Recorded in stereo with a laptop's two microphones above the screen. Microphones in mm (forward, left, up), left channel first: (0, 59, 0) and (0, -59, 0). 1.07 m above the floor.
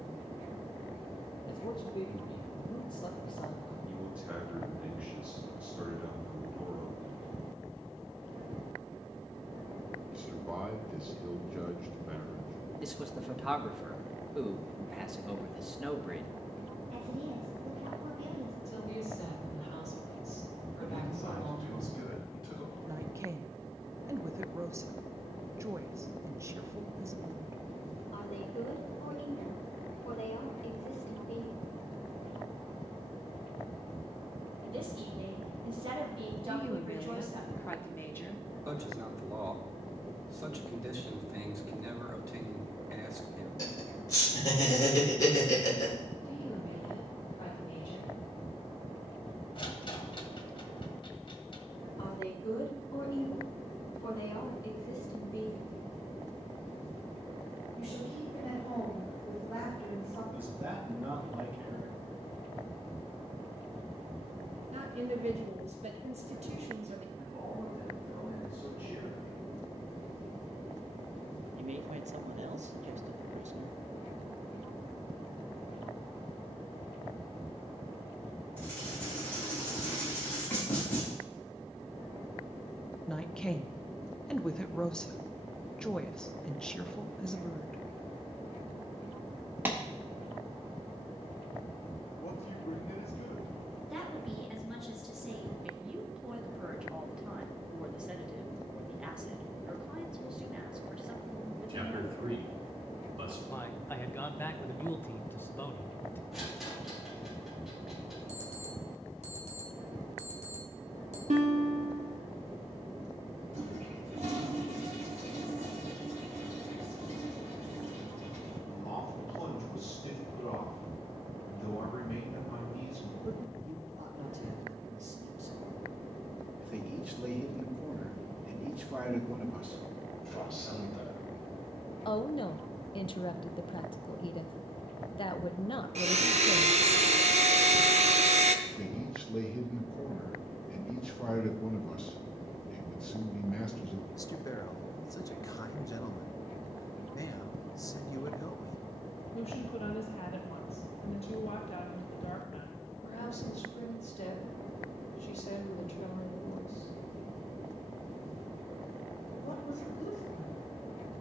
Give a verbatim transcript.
He looked haggard and anxious, and started out when the door opened. He survived his ill-judged marriage. This was the photographer, who, passing over the snow bridge, as it is, look how poor Billy is. Sylvia sat in the house place. Her back was long. It was good. He took off. Night came, and with it Rosa, joyous and cheerful as a baby. Are they good or evil? For they are existing beings. This evening, instead of being drunk, we rejoice at, cried the Major. Such is not the law. Such a condition of things can never obtain. Ask him. Do you, Amelia? Cried the Major. Are they good or evil? For they are existing beings. You shall keep them at home with laughter and supper. Is that not like Eric? Not individuals, but institutions are the... And all of them thrown in so cheerily. You may find someone else, suggested the prisoner. Night came, and with it Rosa, joyous and cheerful as a bird. What do you bring that is good? That would be as much as to say, if you employ the purge all the time, or the sedative, or the acid, your clients will soon ask for something with Chapter more. three. Bus. Why, I had gone back with a mule team to Siboney. The awful plunge was stiff put off, and though I remained on my knees and couldn't... You ought not to have let them sleep so long. If they each lay hid in a corner, and each fired at one of us... Trasanta. Oh no, interrupted the practical Edith. That would not really be fair. If they each lay hid in a corner, and each fired at one of us, they would soon be masters of... Mister Barrow, such a kind gentleman. Ma'am said you would help me. Lucian put on his hat at once, and the two walked out into the dark night. Perhaps it's instead, she said with a tremor in her voice. What was the good fight?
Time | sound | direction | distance
1.5 | a man speaking | 40° left (ahead or behind) | 0.8 m
3.9 | a man speaking | 10° right (ahead or behind) | 1.4 m
10.1 | a man speaking | 10° right (ahead or behind) | 1.9 m
12.8 | a man speaking | 5° right (ahead or behind) | 1.3 m
16.9 | a woman speaking | 65° right (ahead or behind) | 1.8 m
18.6 | a woman speaking | 25° left (ahead or behind) | 5.5 m
20.8 | a man speaking | 40° left (ahead or behind) | 6 m
22.9 | a woman speaking | 25° right (ahead or behind) | 0.8 m
28.1 | a woman speaking | 75° left (ahead or behind) | 2.5 m
34.6 | a woman speaking | 45° right (ahead or behind) | 2.5 m
36.5 | a woman speaking | 20° left (ahead or behind) | 1.4 m
38.6 | a man speaking | 25° right (ahead or behind) | 2.5 m
43.6 | laughter | 30° left (ahead or behind) | 4 m
46.2 | a woman speaking | 50° left (ahead or behind) | 3.5 m
49.5 | a rattle | 45° left (ahead or behind) | 1.5 m
52.0 | a woman speaking | 35° left (ahead or behind) | 2.5 m
57.8 | a woman speaking | 30° left (ahead or behind) | 4.5 m
60.3 | a man speaking | 15° right (ahead or behind) | 2.5 m
64.7 | a woman speaking | 65° right (ahead or behind) | 1.5 m
67.2 | a man speaking | 15° right (ahead or behind) | 3.5 m
71.6 | a woman speaking | 80° right | 0.7 m
78.6 | writing | 20° left (ahead or behind) | 6 m
83.1 | a woman speaking | 5° left (ahead or behind) | 0.5 m
89.7 | a clap | 15° right (ahead or behind) | 1.0 m
92.2 | a man speaking | 65° left (ahead or behind) | 2 m
93.9 | a woman speaking | centre (ahead or behind) | 2.5 m
95.6 | a woman speaking | 5° right (ahead or behind) | 1.2 m
101.7 | a man speaking | 50° right (ahead or behind) | 2.5 m
103.5 | a man speaking | 20° left (ahead or behind) | 0.9 m
106.3 | a rattle | centre (ahead or behind) | 2.5 m
108.3 | an alarm clock | 70° right (ahead or behind) | 1.7 m
111.3 | a guitar | 75° right (ahead or behind) | 1.3 m
113.5 | a toilet flushing | 85° right | 2.5 m
118.7 | a man speaking | 30° left (ahead or behind) | 5 m
123.2 | a man speaking | 75° right (ahead or behind) | 2 m
126.6 | a man speaking | 10° right (ahead or behind) | 2.0 m
130.2 | a man speaking | 5° left (ahead or behind) | 4 m
132.1 | a woman speaking | 45° left (ahead or behind) | 0.6 m
135.9 | a blender | 70° right (ahead or behind) | 0.7 m
138.7 | a man speaking | 10° left (ahead or behind) | 1.1 m
144.1 | a man speaking | 30° left (ahead or behind) | 0.5 m
149.3 | a woman speaking | 60° left (ahead or behind) | 1.0 m
153.0 | a woman speaking | 80° left | 2.0 m
159.4 | a woman speaking | 85° left | 2 m